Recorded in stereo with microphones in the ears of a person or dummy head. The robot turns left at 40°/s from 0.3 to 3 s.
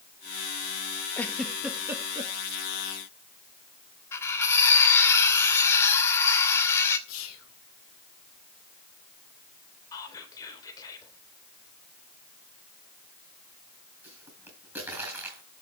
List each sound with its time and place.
1.2 s a giggle: 15° left (ahead or behind), 1.7 m; by 2.3 s 30° right (ahead or behind), 1.7 m
4.1 s cutlery clinking: 20° left (ahead or behind), 1.9 m
7.1 s whispering: 90° left, 2 m
9.9 s whispering: 25° left (ahead or behind), 4 m
14.0 s a pop: 15° right (ahead or behind), 4 m